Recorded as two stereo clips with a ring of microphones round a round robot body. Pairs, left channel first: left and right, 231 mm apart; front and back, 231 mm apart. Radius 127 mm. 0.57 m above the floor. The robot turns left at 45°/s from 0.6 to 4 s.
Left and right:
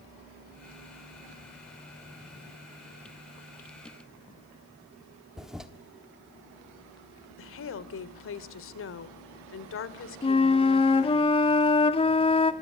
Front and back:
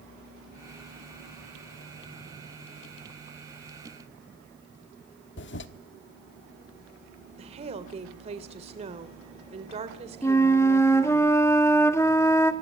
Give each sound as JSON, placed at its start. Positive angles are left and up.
{"t": 5.4, "sound": "a toilet flushing", "azimuth_deg": -5, "distance_m": 1.2}
{"t": 7.4, "sound": "a woman speaking", "azimuth_deg": 115, "distance_m": 2.0}
{"t": 10.2, "sound": "a flute", "azimuth_deg": 65, "distance_m": 1.1}